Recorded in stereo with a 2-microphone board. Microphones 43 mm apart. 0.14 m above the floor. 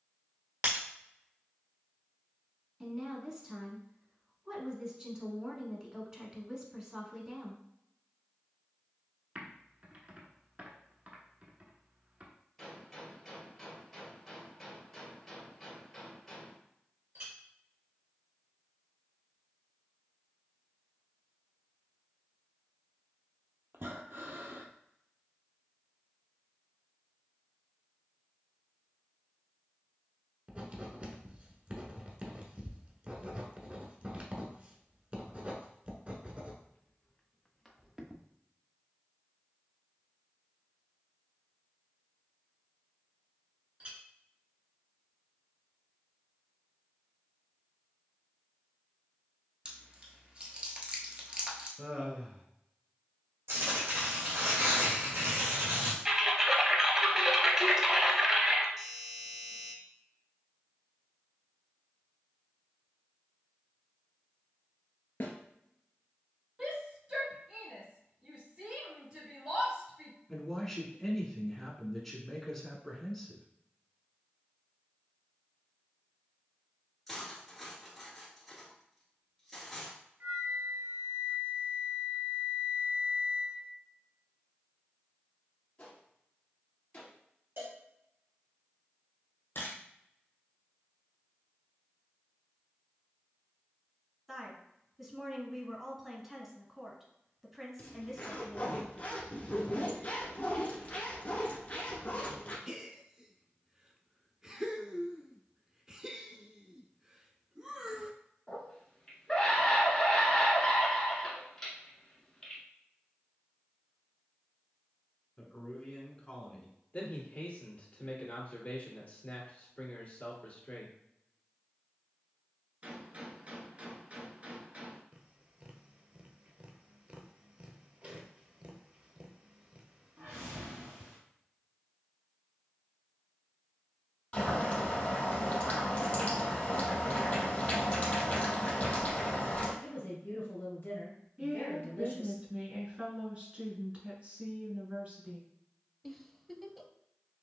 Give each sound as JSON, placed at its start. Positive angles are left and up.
{"t": 0.6, "sound": "breaking glass", "side_deg": -75, "distance_m": 1.5}
{"t": 2.8, "sound": "a woman speaking", "side_deg": -15, "distance_m": 1.1}
{"t": 9.3, "sound": "typing on a keyboard", "side_deg": -40, "distance_m": 1.0}
{"t": 12.6, "sound": "a gunshot", "side_deg": 10, "distance_m": 1.6}
{"t": 17.1, "sound": "a clink", "side_deg": -60, "distance_m": 2.0}
{"t": 23.7, "sound": "breathing", "side_deg": -65, "distance_m": 0.6}
{"t": 30.5, "sound": "writing", "side_deg": -35, "distance_m": 1.0}
{"t": 36.6, "sound": "footsteps", "side_deg": 40, "distance_m": 1.0}
{"t": 43.8, "sound": "a clink", "side_deg": -30, "distance_m": 1.4}
{"t": 49.6, "sound": "chewing", "side_deg": -25, "distance_m": 1.0}
{"t": 51.8, "sound": "laughter", "side_deg": -20, "distance_m": 1.1}
{"t": 53.5, "sound": "tearing paper", "side_deg": -70, "distance_m": 2.0}
{"t": 56.0, "sound": "typing on a keyboard", "side_deg": -20, "distance_m": 0.8}
{"t": 58.8, "sound": "a doorbell", "side_deg": -10, "distance_m": 2.0}
{"t": 65.2, "sound": "a snare drum", "side_deg": 55, "distance_m": 1.7}
{"t": 66.6, "sound": "a shout", "side_deg": -25, "distance_m": 1.5}
{"t": 70.3, "sound": "a man speaking", "side_deg": 5, "distance_m": 1.1}
{"t": 77.1, "sound": "cutlery clinking", "side_deg": 5, "distance_m": 1.4}
{"t": 80.2, "sound": "a flute", "side_deg": -65, "distance_m": 1.6}
{"t": 85.8, "sound": "a gunshot", "side_deg": 30, "distance_m": 1.7}
{"t": 87.6, "sound": "a cowbell", "side_deg": -55, "distance_m": 1.5}
{"t": 89.5, "sound": "a camera shutter", "side_deg": 65, "distance_m": 1.2}
{"t": 94.3, "sound": "a woman speaking", "side_deg": -10, "distance_m": 1.2}
{"t": 97.8, "sound": "a zipper", "side_deg": 35, "distance_m": 1.2}
{"t": 102.7, "sound": "a gasp", "side_deg": -20, "distance_m": 0.6}
{"t": 108.5, "sound": "a scream", "side_deg": 15, "distance_m": 1.7}
{"t": 115.4, "sound": "a man speaking", "side_deg": 20, "distance_m": 1.2}
{"t": 116.9, "sound": "a man speaking", "side_deg": 35, "distance_m": 2.0}
{"t": 122.8, "sound": "a gunshot", "side_deg": -35, "distance_m": 0.9}
{"t": 125.1, "sound": "tapping", "side_deg": -40, "distance_m": 0.7}
{"t": 130.2, "sound": "a whoosh", "side_deg": -70, "distance_m": 2.0}
{"t": 134.3, "sound": "boiling", "side_deg": 30, "distance_m": 2.5}
{"t": 139.8, "sound": "a woman speaking", "side_deg": 50, "distance_m": 2.0}
{"t": 141.4, "sound": "a woman speaking", "side_deg": -30, "distance_m": 2.0}
{"t": 146.0, "sound": "a giggle", "side_deg": 0, "distance_m": 0.6}